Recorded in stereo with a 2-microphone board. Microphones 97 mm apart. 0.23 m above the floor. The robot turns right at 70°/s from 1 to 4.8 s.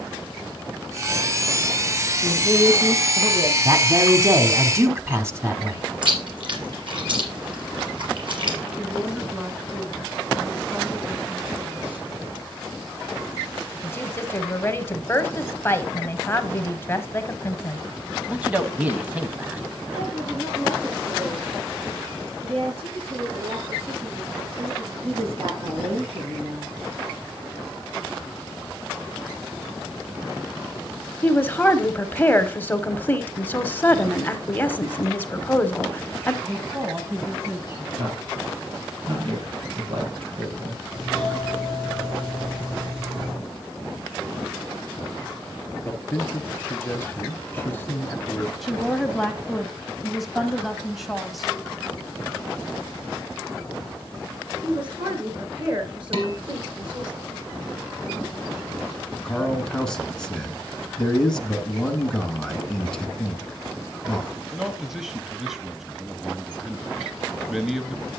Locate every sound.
2.2 s a woman speaking: 60° left, 6 m; by 3.5 s 150° left, 6 m
3.6 s a man speaking: 125° right, 1.4 m; by 5.8 s 45° right, 1.4 m
6.0 s chewing: 55° right (ahead or behind), 4 m
8.7 s a woman speaking: 15° right (ahead or behind), 1.8 m
13.8 s a woman speaking: 25° left (ahead or behind), 1.1 m
18.3 s a man speaking: 15° right (ahead or behind), 1.1 m
19.9 s a woman speaking: 75° right (ahead or behind), 5.5 m
25.0 s a woman speaking: 70° right (ahead or behind), 4 m
31.2 s a woman speaking: 20° left (ahead or behind), 1.0 m
36.4 s a woman speaking: 25° right (ahead or behind), 1.5 m
38.0 s a man speaking: 60° right (ahead or behind), 5 m
41.0 s a doorbell: 55° right (ahead or behind), 4 m
45.9 s a man speaking: 20° left (ahead or behind), 1.0 m
48.6 s a woman speaking: centre (ahead or behind), 1.4 m
54.6 s a woman speaking: 55° right (ahead or behind), 4 m
56.1 s dishes clattering: 70° right (ahead or behind), 3.5 m
59.2 s a man speaking: 5° left (ahead or behind), 2.0 m
64.5 s a man speaking: 5° right (ahead or behind), 0.9 m